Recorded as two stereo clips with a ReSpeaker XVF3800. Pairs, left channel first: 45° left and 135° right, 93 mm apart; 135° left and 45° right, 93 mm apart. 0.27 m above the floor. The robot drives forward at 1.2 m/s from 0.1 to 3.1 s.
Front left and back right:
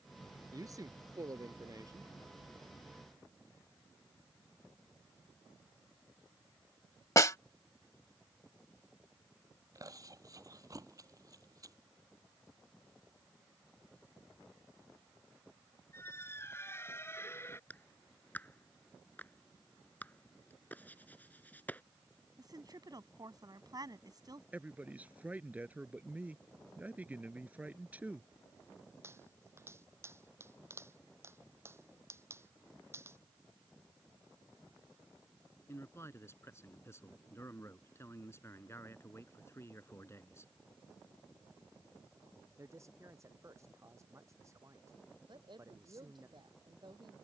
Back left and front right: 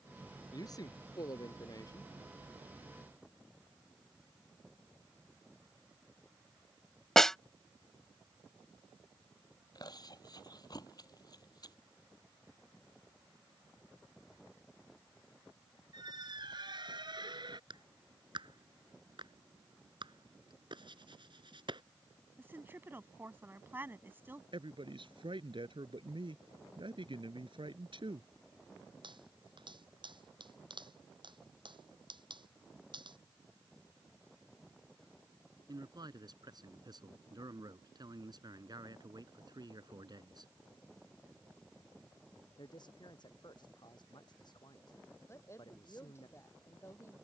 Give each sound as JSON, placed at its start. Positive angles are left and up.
{"t": 0.5, "sound": "a man speaking", "azimuth_deg": 180}
{"t": 7.2, "sound": "a snare drum", "azimuth_deg": 55}
{"t": 9.8, "sound": "chewing", "azimuth_deg": 175}
{"t": 15.9, "sound": "a squeak", "azimuth_deg": -15}
{"t": 17.7, "sound": "a clap", "azimuth_deg": -25}
{"t": 22.4, "sound": "a woman speaking", "azimuth_deg": -105}
{"t": 24.5, "sound": "a man speaking", "azimuth_deg": -60}
{"t": 29.0, "sound": "a pop", "azimuth_deg": -75}
{"t": 35.7, "sound": "a man speaking", "azimuth_deg": -10}
{"t": 42.6, "sound": "a man speaking", "azimuth_deg": 170}
{"t": 45.3, "sound": "a woman speaking", "azimuth_deg": -165}